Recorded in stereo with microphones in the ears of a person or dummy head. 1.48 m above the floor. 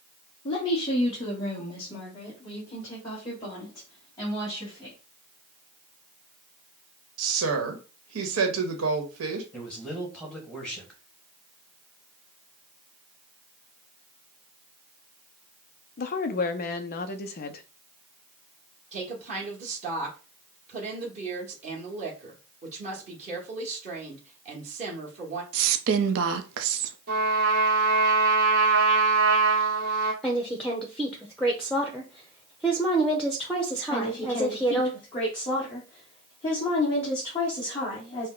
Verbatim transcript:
Let me show you to a room, Miss Margaret, where you can take off your bonnet and wash your face. Sir, he said to the goldfish. There was little public worship. The hardware man nodded his head. Take a pint of the stock, put in the beards and the liquor, which must be carefully strained, and simmer for one spin box. And if he can defeat with great slaughter, his monument is twice as high if as if he had owned with great slaughter. His monument is twice as high as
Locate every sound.
0.5 s a woman speaking: 30° left (ahead or behind), 0.9 m; by 5.0 s 25° left (ahead or behind), 3 m
7.2 s a woman speaking: 75° right (ahead or behind), 1.3 m
9.5 s a man speaking: 5° left (ahead or behind), 1.6 m
16.0 s a woman speaking: 45° left (ahead or behind), 0.6 m
18.9 s a woman speaking: 35° right (ahead or behind), 1.3 m
25.5 s a woman speaking: 70° right (ahead or behind), 0.8 m
27.1 s a trumpet: 50° right (ahead or behind), 1.6 m
30.2 s a woman speaking: 5° left (ahead or behind), 0.7 m
33.9 s a woman speaking: 25° left (ahead or behind), 1.8 m